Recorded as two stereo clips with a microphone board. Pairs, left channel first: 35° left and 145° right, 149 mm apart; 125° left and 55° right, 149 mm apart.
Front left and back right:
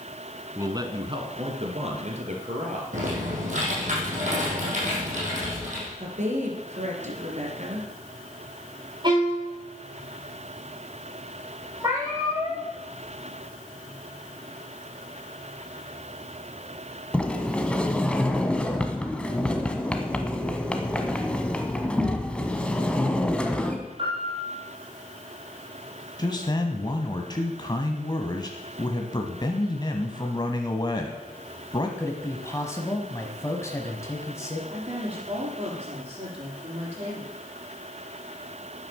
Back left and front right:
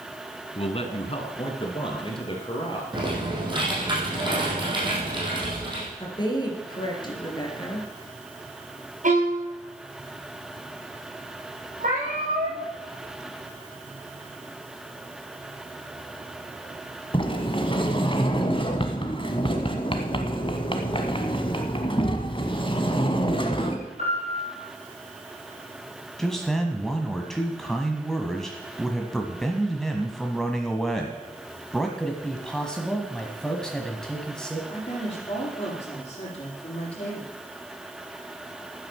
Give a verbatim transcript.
will let you help point the bunt into the corral. A babe, corrected Rebecca. Just then, one or two kind words would have prevented him from running away. Right? Could it be possible my folks have been taken sick? I banished all folks on the subject from my table.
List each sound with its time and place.
0.6 s a man speaking: 150° left, 1.6 m; by 2.8 s straight behind, 4 m
2.9 s typing on a keyboard: 110° right, 5.5 m
6.0 s a woman speaking: 175° right, 4 m
9.0 s a violin: 85° right, 4.5 m
11.8 s a cat meowing: 75° right, 6 m
17.1 s a sliding door: 115° left, 1.5 m
24.0 s a piano: 95° right, 4.5 m
26.2 s a man speaking: 40° left, 1.3 m
32.0 s a man speaking: 50° left, 1.5 m
34.7 s a woman speaking: 175° left, 6.5 m